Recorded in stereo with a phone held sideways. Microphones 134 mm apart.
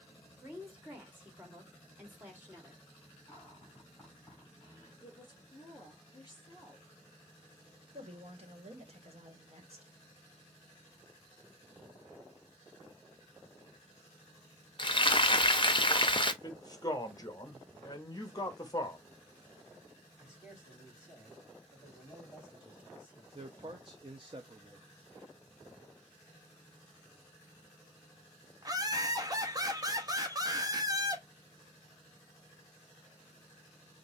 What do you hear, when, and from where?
0.4 s a woman speaking: 15° right (ahead or behind), 2 m
3.3 s a cupboard door: 25° left (ahead or behind), 2.5 m
5.0 s a woman speaking: 30° left (ahead or behind), 3 m
7.9 s a woman speaking: 55° right (ahead or behind), 1.6 m
14.8 s frying: 40° left (ahead or behind), 0.5 m
16.4 s a man speaking: 30° left (ahead or behind), 1.0 m
20.2 s a man speaking: 5° right (ahead or behind), 3 m
23.3 s a man speaking: 40° right (ahead or behind), 0.6 m
28.6 s laughter: 30° right (ahead or behind), 0.9 m